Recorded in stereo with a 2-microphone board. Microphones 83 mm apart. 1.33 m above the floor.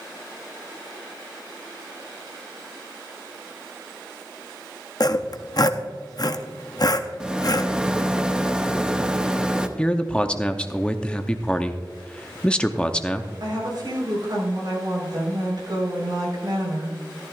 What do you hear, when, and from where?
5.0 s sawing: 50° left (ahead or behind), 0.7 m
7.2 s a rattle: 10° right (ahead or behind), 0.7 m
9.8 s a man speaking: 10° left (ahead or behind), 0.7 m
13.4 s a woman speaking: 60° right (ahead or behind), 4.5 m